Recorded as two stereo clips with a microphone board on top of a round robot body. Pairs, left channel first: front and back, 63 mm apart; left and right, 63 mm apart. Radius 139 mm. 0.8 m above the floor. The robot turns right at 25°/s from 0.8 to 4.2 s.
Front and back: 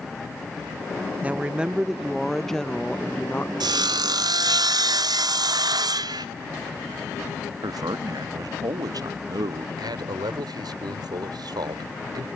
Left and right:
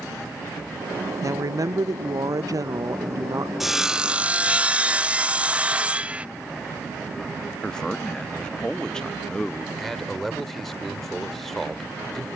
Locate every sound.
1.2 s a woman speaking: 115° right; by 3.5 s 55° right
3.6 s sawing: 175° right; by 6.2 s 160° right
7.6 s a man speaking: 170° left
9.8 s a man speaking: 175° left